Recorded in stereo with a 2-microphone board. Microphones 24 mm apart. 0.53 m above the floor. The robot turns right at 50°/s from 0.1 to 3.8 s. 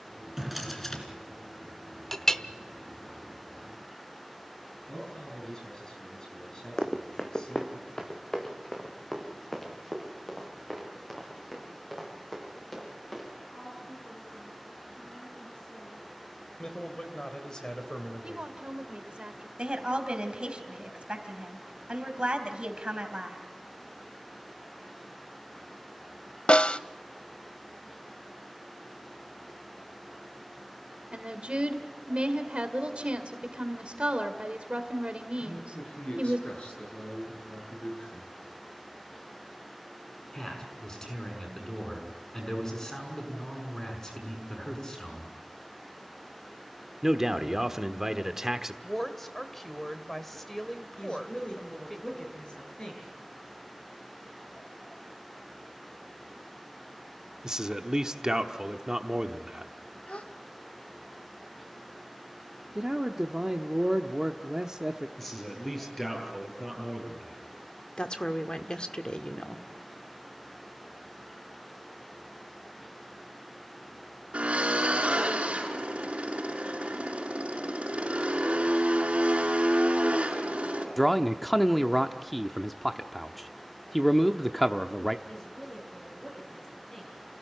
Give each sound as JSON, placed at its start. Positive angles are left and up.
{"t": 0.4, "sound": "a drawer", "azimuth_deg": -10, "distance_m": 3.0}
{"t": 2.1, "sound": "a clink", "side_deg": 10, "distance_m": 0.8}
{"t": 4.9, "sound": "a man speaking", "side_deg": 30, "distance_m": 8.5}
{"t": 6.8, "sound": "running footsteps", "side_deg": 30, "distance_m": 2.0}
{"t": 13.5, "sound": "a woman speaking", "side_deg": 75, "distance_m": 5.5}
{"t": 16.6, "sound": "a man speaking", "side_deg": 35, "distance_m": 3.0}
{"t": 18.2, "sound": "a woman speaking", "side_deg": -55, "distance_m": 1.6}
{"t": 19.6, "sound": "a woman speaking", "side_deg": -50, "distance_m": 3.0}
{"t": 26.5, "sound": "a snare drum", "side_deg": 55, "distance_m": 0.6}
{"t": 31.1, "sound": "a woman speaking", "side_deg": -60, "distance_m": 2.0}
{"t": 35.4, "sound": "a man speaking", "side_deg": 70, "distance_m": 7.5}
{"t": 40.3, "sound": "a man speaking", "side_deg": 25, "distance_m": 7.0}
{"t": 47.0, "sound": "a man speaking", "side_deg": -20, "distance_m": 1.2}
{"t": 48.8, "sound": "a woman speaking", "side_deg": 10, "distance_m": 1.7}
{"t": 51.0, "sound": "a woman speaking", "side_deg": 45, "distance_m": 7.0}
{"t": 57.4, "sound": "a man speaking", "side_deg": -30, "distance_m": 1.2}
{"t": 60.1, "sound": "a gasp", "side_deg": 70, "distance_m": 1.0}
{"t": 62.8, "sound": "a man speaking", "side_deg": -30, "distance_m": 0.9}
{"t": 65.2, "sound": "a man speaking", "side_deg": 15, "distance_m": 8.0}
{"t": 68.0, "sound": "a woman speaking", "side_deg": 45, "distance_m": 1.4}
{"t": 74.3, "sound": "a drill", "side_deg": -70, "distance_m": 5.5}
{"t": 81.0, "sound": "a man speaking", "side_deg": 5, "distance_m": 0.8}
{"t": 85.3, "sound": "a woman speaking", "side_deg": 25, "distance_m": 9.5}